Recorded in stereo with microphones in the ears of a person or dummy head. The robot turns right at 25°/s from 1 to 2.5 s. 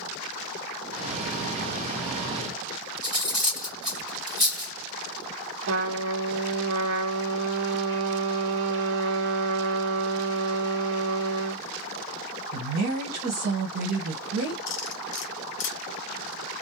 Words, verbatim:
The marriage was celebrated with great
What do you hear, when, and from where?
3.0 s cutlery clinking: centre (ahead or behind), 1.4 m
5.7 s a trumpet: 55° right (ahead or behind), 0.7 m
12.5 s a woman speaking: 55° right (ahead or behind), 1.2 m
14.7 s cutlery clinking: 60° left (ahead or behind), 1.3 m